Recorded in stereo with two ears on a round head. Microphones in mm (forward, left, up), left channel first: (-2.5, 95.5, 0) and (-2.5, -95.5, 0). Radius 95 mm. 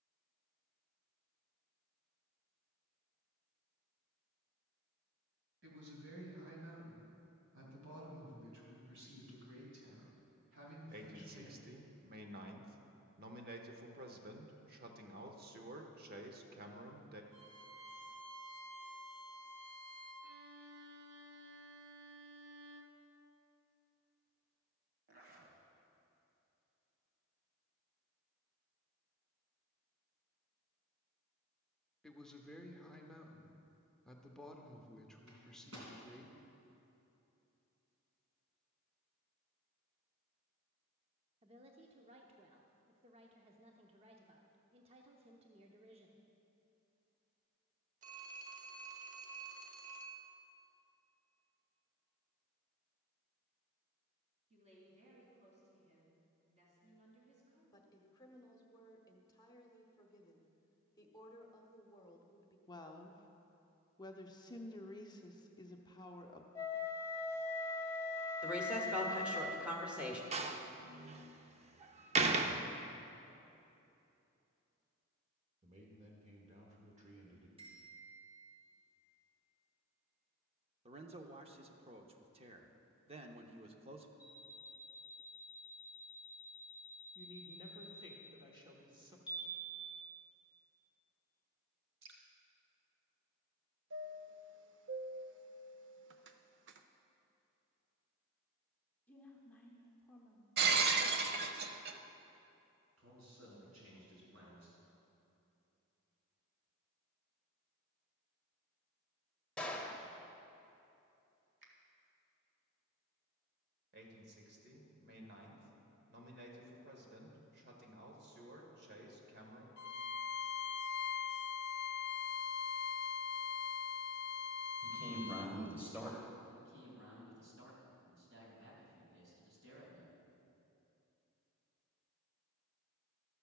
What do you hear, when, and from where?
5.6 s a man speaking: 60° right (ahead or behind), 3.5 m; by 11.7 s 55° right (ahead or behind), 5 m
10.9 s a man speaking: 45° right (ahead or behind), 1.1 m
17.3 s a violin: 60° right (ahead or behind), 4 m
20.2 s a violin: 60° right (ahead or behind), 0.9 m
25.1 s a zipper: 45° right (ahead or behind), 1.6 m
32.0 s a man speaking: 5° left (ahead or behind), 0.9 m
35.3 s a microwave: 65° right (ahead or behind), 3 m
41.4 s a woman speaking: 30° right (ahead or behind), 0.7 m
48.0 s a phone ringing: 35° right (ahead or behind), 1.0 m
54.5 s a woman speaking: 30° right (ahead or behind), 3.5 m
57.7 s a woman speaking: 20° left (ahead or behind), 1.2 m
62.7 s a woman speaking: 20° left (ahead or behind), 0.7 m
66.5 s a flute: 15° left (ahead or behind), 0.7 m
68.4 s a woman speaking: 5° right (ahead or behind), 1.5 m
70.3 s a door slam: 30° right (ahead or behind), 0.6 m
75.6 s a man speaking: 30° right (ahead or behind), 1.2 m
77.6 s a bell: 25° right (ahead or behind), 4 m
80.8 s a man speaking: 30° right (ahead or behind), 0.8 m
84.2 s an alarm clock: 35° right (ahead or behind), 3.5 m
87.2 s a woman speaking: 25° right (ahead or behind), 1.4 m
89.3 s a chime: 10° right (ahead or behind), 4 m
92.0 s dripping: 65° right (ahead or behind), 1.5 m
93.9 s a chime: 60° right (ahead or behind), 0.7 m
99.1 s a woman speaking: 10° left (ahead or behind), 1.0 m
100.6 s breaking glass: 50° right (ahead or behind), 0.7 m
103.0 s a man speaking: 70° right (ahead or behind), 5 m
109.6 s a gunshot: 5° left (ahead or behind), 1.2 m
111.6 s a finger snap: 55° right (ahead or behind), 1.6 m
113.9 s a man speaking: 50° right (ahead or behind), 1.9 m
119.8 s a violin: 50° left (ahead or behind), 0.7 m
124.8 s a man speaking: 10° right (ahead or behind), 2.5 m
126.6 s a man speaking: 60° right (ahead or behind), 3.5 m